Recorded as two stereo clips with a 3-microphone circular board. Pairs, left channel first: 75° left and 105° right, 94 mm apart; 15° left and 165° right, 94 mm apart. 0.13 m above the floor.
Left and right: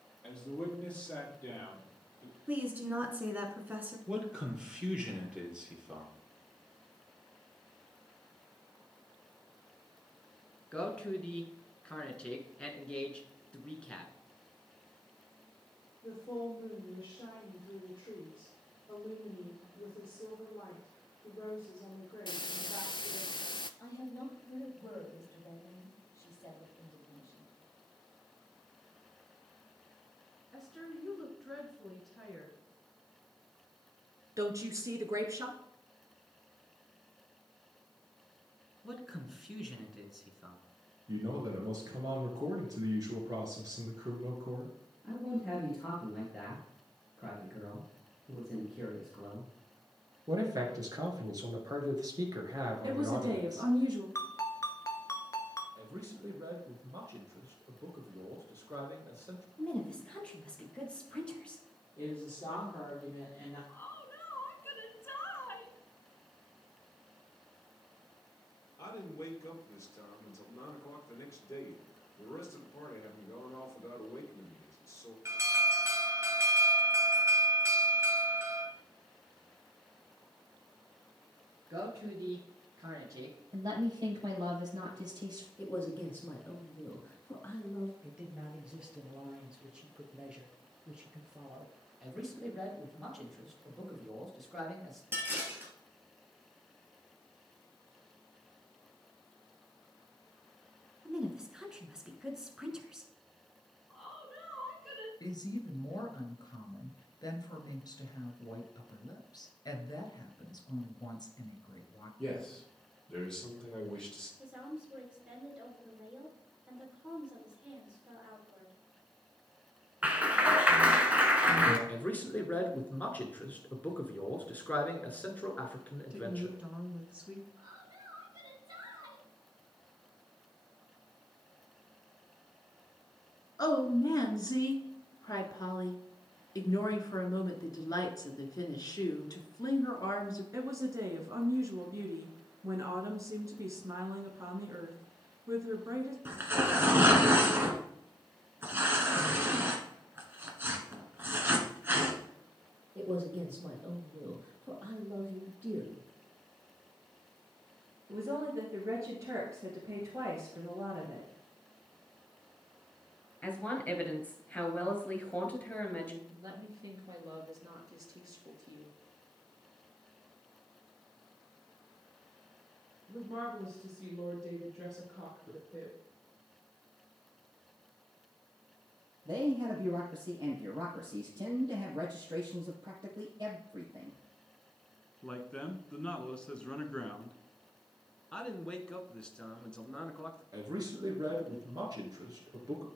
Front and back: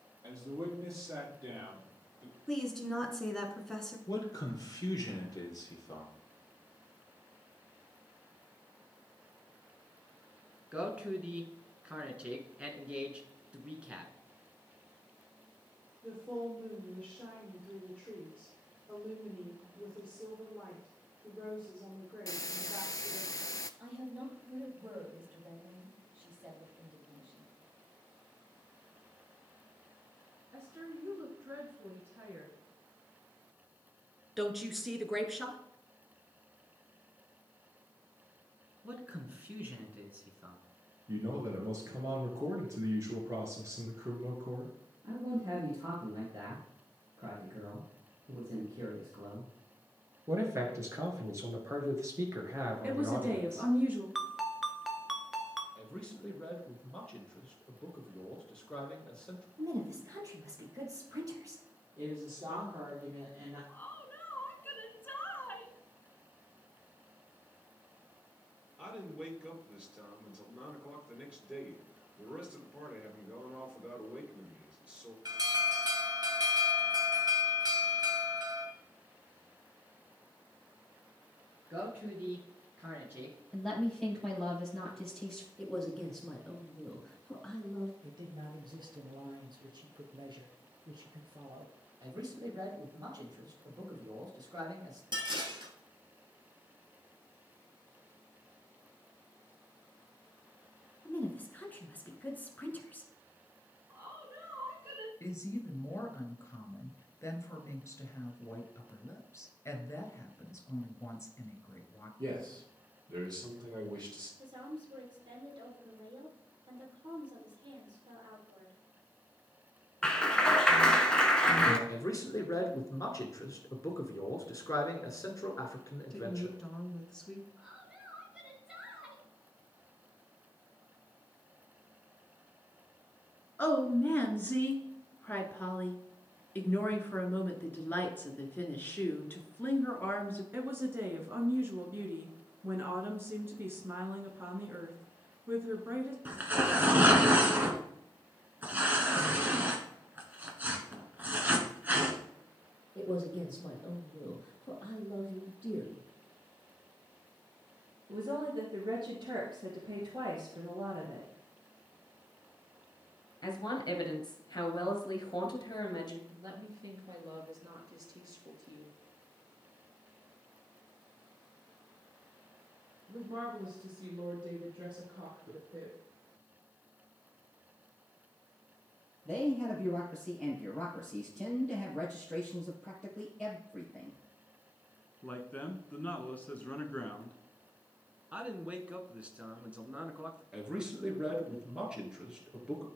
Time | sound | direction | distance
0.2 | a man speaking | 155° left | 4 m
2.5 | a woman speaking | 60° right | 1.6 m
4.1 | a man speaking | 25° right | 2.5 m
10.7 | a man speaking | 135° left | 1.5 m
16.0 | a woman speaking | 120° left | 2.5 m
22.3 | a hiss | 60° left | 0.5 m
23.8 | a woman speaking | 130° left | 4.5 m
30.5 | a woman speaking | 160° left | 1.6 m
34.4 | a woman speaking | 75° right | 1.3 m
38.8 | a man speaking | 170° left | 1.6 m
41.1 | a man speaking | 130° right | 2.5 m
45.0 | a man speaking | 170° left | 3 m
50.3 | a man speaking | 125° right | 2.5 m
52.8 | a woman speaking | 100° right | 1.7 m
54.1 | a ringtone | 110° left | 0.9 m
55.8 | a man speaking | 65° right | 3.5 m
59.6 | a woman speaking | 150° left | 3 m
62.0 | a woman speaking | 135° left | 3.5 m
63.7 | a woman speaking | 55° left | 1.3 m
68.8 | a man speaking | 120° left | 2.5 m
75.2 | an alarm | 150° right | 1.5 m
81.7 | a man speaking | 110° right | 2 m
83.5 | a woman speaking | 70° right | 3 m
85.6 | a man speaking | 90° left | 1.5 m
88.0 | a man speaking | straight behind | 2 m
92.0 | a man speaking | 165° left | 3.5 m
95.1 | dishes clattering | 170° right | 1.7 m
101.0 | a woman speaking | 30° right | 1.4 m
103.9 | a woman speaking | 175° left | 1.9 m
105.2 | a woman speaking | 60° left | 1.6 m
112.2 | a man speaking | 155° left | 3.5 m
114.4 | a woman speaking | 175° left | 4.5 m
120.0 | a clap | 50° right | 1.0 m
121.9 | a man speaking | 15° left | 1.7 m
126.1 | a woman speaking | 55° right | 1.4 m
127.6 | a woman speaking | 85° right | 2.5 m
133.6 | a woman speaking | 75° left | 1.3 m
140.5 | a woman speaking | 120° right | 1.3 m
146.2 | tearing paper | 125° right | 1.6 m
152.9 | a man speaking | 40° right | 3 m
158.1 | a woman speaking | 150° right | 2.5 m
163.4 | a woman speaking | 5° left | 2.0 m
166.3 | a woman speaking | 135° right | 2.5 m
173.1 | a woman speaking | 170° left | 3 m
179.2 | a man speaking | 75° right | 3 m
185.2 | a man speaking | 25° left | 1.0 m
188.3 | a man speaking | 140° left | 1.1 m
190.5 | a man speaking | 85° right | 2.5 m